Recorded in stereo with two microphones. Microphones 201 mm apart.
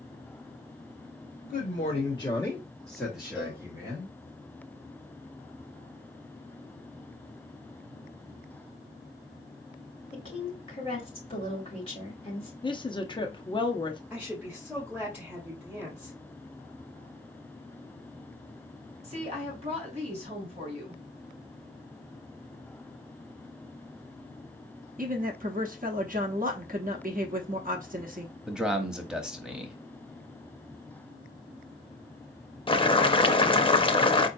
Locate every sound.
1.4 s a man speaking: 45° left (ahead or behind), 1.3 m; by 4.1 s 20° right (ahead or behind), 1.8 m
3.4 s a cowbell: 20° left (ahead or behind), 1.1 m
10.1 s a woman speaking: 30° left (ahead or behind), 1.9 m
12.6 s a woman speaking: 25° left (ahead or behind), 0.7 m
14.1 s a woman speaking: 5° right (ahead or behind), 2.5 m
19.0 s a woman speaking: 35° right (ahead or behind), 2.5 m
25.0 s a woman speaking: 45° right (ahead or behind), 0.8 m
28.5 s a man speaking: 5° right (ahead or behind), 0.8 m
32.7 s boiling: 25° left (ahead or behind), 0.5 m